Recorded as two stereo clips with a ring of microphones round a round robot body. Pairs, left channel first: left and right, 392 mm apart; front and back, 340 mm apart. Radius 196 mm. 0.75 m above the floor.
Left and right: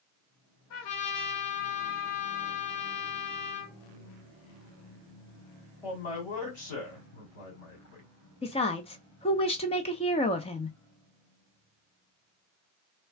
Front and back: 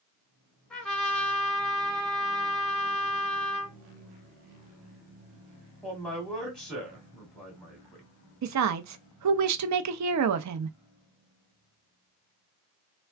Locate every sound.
0.7 s a trumpet: 90° left, 2 m
5.8 s a man speaking: 90° left, 2.5 m
8.4 s a woman speaking: 160° left, 0.6 m